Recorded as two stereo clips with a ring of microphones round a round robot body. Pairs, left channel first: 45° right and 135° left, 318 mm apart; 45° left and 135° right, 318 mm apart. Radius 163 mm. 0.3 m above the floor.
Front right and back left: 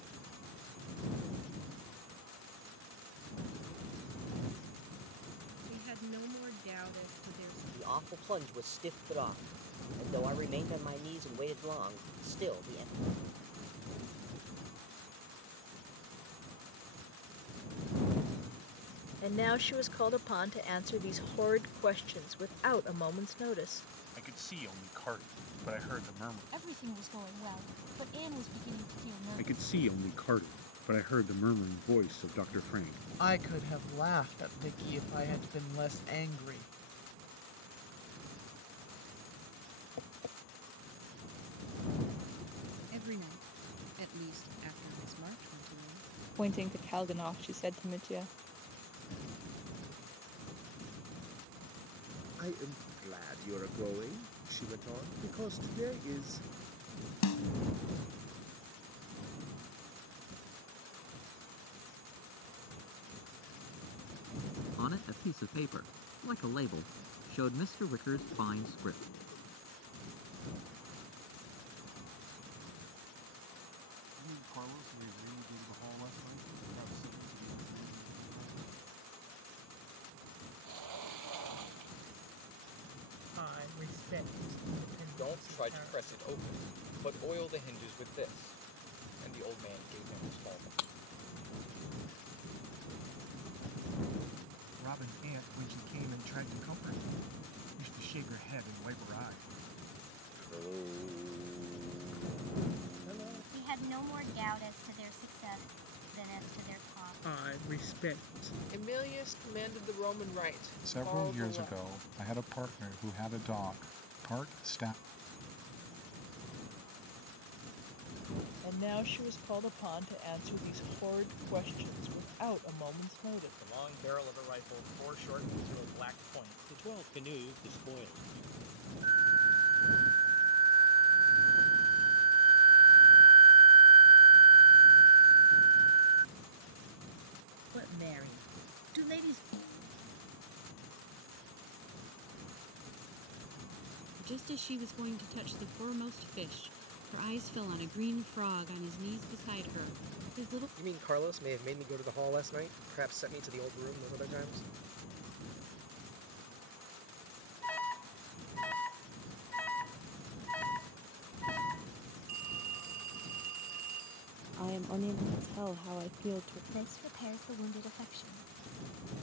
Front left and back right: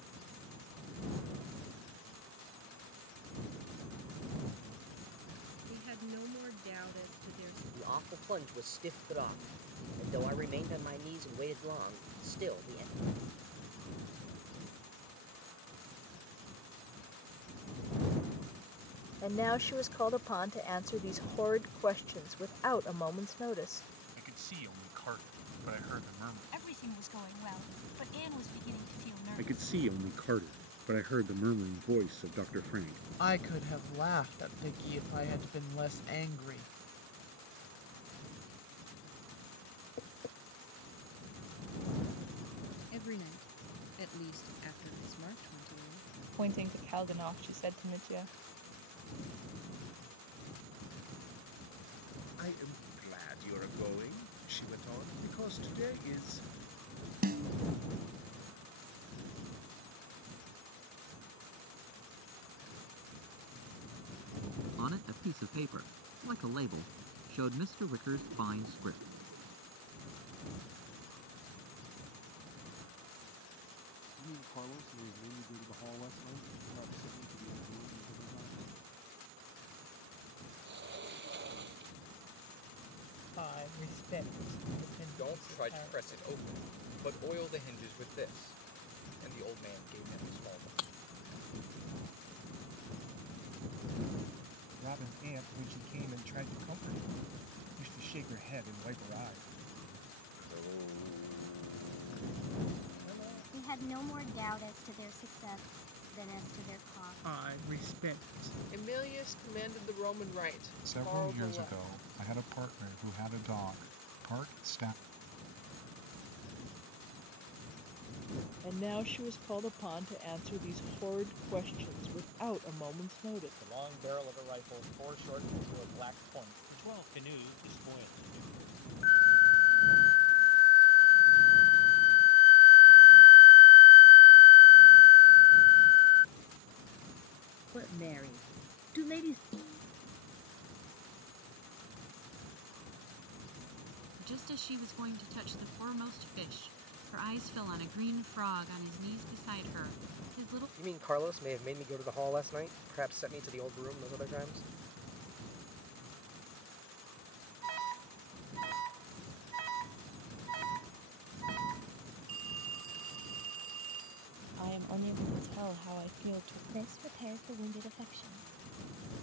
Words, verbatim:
He had no more doubt as to their... The awful plunge was stiff but off, and though I remained on my knees and waited long, still the end... And now she was called upon to answer these horrid questions without a moment's notice. I could see only Carter, but I heard the murmur. Everything was going well, but Anne was beginning to feel nervous. I could see only Carter, but I heard the murmuring voice of Doctor Frank. I could have laughed at Vicky if I had been less angry. Every night, at least after Miss March went away. Pointing to Kalganov, she said to Mitya, I am glad you are going, she went on, because today is... On it, a piece of paper, like a label, showed Mister Wicker's fine script. You mean Carlos and his room you go to the hall last night without sitting to the afternoon and different times? I respect his independence. Don't try to press it open, but oil the hinges with this. And the old man gave him a small one. Robin's aunt, when she came and tried to comfort her, used to shake her head and wipe her eye. He had no more doubt as to their success than as to their cause. I respect. Emilius commanded the Roman right. Several years ago, I had a partner who had a dog, part staff. And now she was called upon to answer these horrid questions without a moment's notice. The long barrel of a rifle, four short and zero black point. The twelve canoes, the spoils of it. But Mary, do ladies... Just as she was going to touch the foremost fish, her eyes fell on a green frog on his knees beside her. His little... You mean Carlos may have made me go to the hall last night? Perhaps sent me to the old room those other times? I am unable to tell how I feel to... This repairs the wounded affection.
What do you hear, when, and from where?
5.7 s a woman speaking: straight behind
7.7 s a man speaking: 175° right
19.2 s a woman speaking: 30° right
24.2 s a man speaking: 135° right
26.5 s a woman speaking: 60° left
29.4 s a man speaking: 80° right
33.2 s a woman speaking: straight ahead
40.0 s tapping: 15° right
42.9 s a woman speaking: 95° left
46.4 s a woman speaking: 135° right
52.4 s a man speaking: 55° left
57.2 s a snare drum: 75° right
64.8 s a man speaking: 90° right
68.1 s a splash: 90° right
74.2 s a man speaking: 115° left
80.6 s a sliding door: 165° left
83.4 s a woman speaking: 105° left
85.2 s a man speaking: 5° left
90.8 s breaking glass: 5° right
94.8 s a man speaking: 165° left
100.4 s singing: 50° left
103.5 s a woman speaking: 125° left
107.2 s a woman speaking: 100° right
108.7 s a woman speaking: straight ahead
110.8 s a man speaking: 130° right
118.6 s a woman speaking: 40° right
123.6 s a man speaking: 65° right
126.7 s a man speaking: 25° left
129.0 s a flute: 60° left
137.7 s a woman speaking: 130° left
139.5 s a snare drum: 30° right
144.2 s a woman speaking: 155° right
150.8 s a man speaking: 145° left
157.6 s an alarm: 130° right
162.3 s a phone ringing: 175° left
164.6 s a woman speaking: 140° right
166.7 s a woman speaking: 70° right